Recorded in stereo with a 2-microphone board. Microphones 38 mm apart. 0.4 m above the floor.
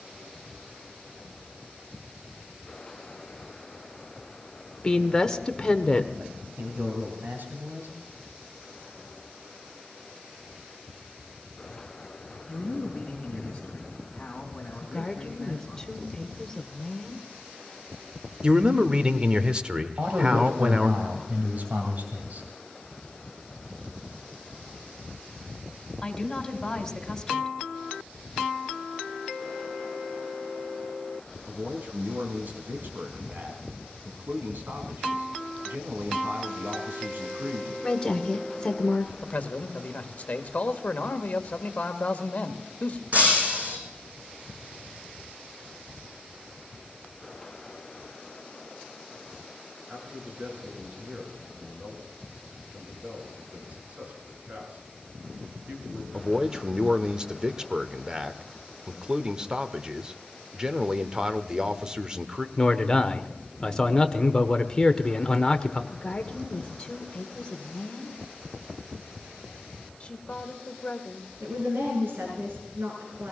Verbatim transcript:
Being thus dependent. Can you go a little faster, boys? When you were beginning your history, how, when our guardian has two acres of land? You remember reading in your history how, when our into his father's face. I do not advise the custom. A voyage from New Orleans to Vicksburg and back, including stoppages, generally entitled the officers and crew. Red Jacket, said the Mark. The President of the United States calls for an army of seventy-five thousand men. Who's... After the death of the engineer, and developed the successful captain. A voyage from New Orleans to Vicksburg and back, including stoppages, generally entitled the officers and crew. Nor did I. I saw nothing but what appeared to be an unoccupied garden with two acres of land. She thought of her brother. It was a man who said this, not the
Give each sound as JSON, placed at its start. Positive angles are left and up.
{"t": 4.8, "sound": "a woman speaking", "side_deg": 20, "distance_m": 0.8}
{"t": 6.2, "sound": "a man speaking", "side_deg": -65, "distance_m": 3.0}
{"t": 12.5, "sound": "a man speaking", "side_deg": 15, "distance_m": 2.5}
{"t": 14.8, "sound": "a woman speaking", "side_deg": 15, "distance_m": 1.2}
{"t": 18.4, "sound": "a man speaking", "side_deg": -25, "distance_m": 0.8}
{"t": 20.0, "sound": "a man speaking", "side_deg": -50, "distance_m": 2.0}
{"t": 26.0, "sound": "a woman speaking", "side_deg": 15, "distance_m": 2.5}
{"t": 31.5, "sound": "a man speaking", "side_deg": -60, "distance_m": 3.0}
{"t": 37.8, "sound": "a woman speaking", "side_deg": 20, "distance_m": 1.1}
{"t": 39.2, "sound": "a man speaking", "side_deg": 45, "distance_m": 1.3}
{"t": 43.1, "sound": "breaking glass", "side_deg": -45, "distance_m": 5.5}
{"t": 49.9, "sound": "a man speaking", "side_deg": -40, "distance_m": 6.0}
{"t": 56.1, "sound": "a man speaking", "side_deg": -20, "distance_m": 0.8}
{"t": 62.6, "sound": "a man speaking", "side_deg": 20, "distance_m": 0.9}
{"t": 65.9, "sound": "a woman speaking", "side_deg": 20, "distance_m": 1.4}
{"t": 70.0, "sound": "a woman speaking", "side_deg": 30, "distance_m": 1.7}
{"t": 71.4, "sound": "a woman speaking", "side_deg": -80, "distance_m": 5.0}